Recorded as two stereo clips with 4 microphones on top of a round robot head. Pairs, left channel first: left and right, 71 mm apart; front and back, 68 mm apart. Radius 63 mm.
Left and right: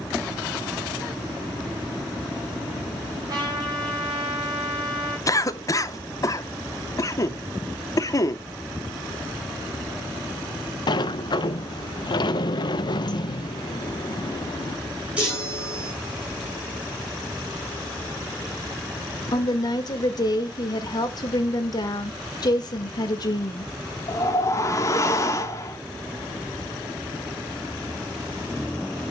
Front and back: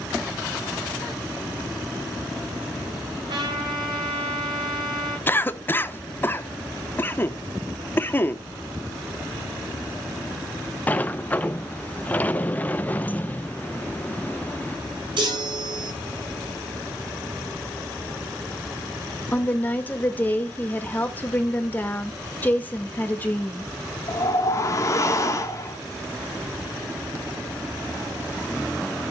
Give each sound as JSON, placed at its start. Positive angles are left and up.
{"t": 3.3, "sound": "a trumpet", "azimuth_deg": -145, "distance_m": 7.0}
{"t": 5.3, "sound": "a cough", "azimuth_deg": 55, "distance_m": 0.9}
{"t": 10.9, "sound": "a sliding door", "azimuth_deg": 65, "distance_m": 0.6}
{"t": 15.2, "sound": "a chime", "azimuth_deg": -165, "distance_m": 9.0}
{"t": 19.3, "sound": "a woman speaking", "azimuth_deg": 65, "distance_m": 1.9}
{"t": 24.1, "sound": "a whoosh", "azimuth_deg": 45, "distance_m": 1.3}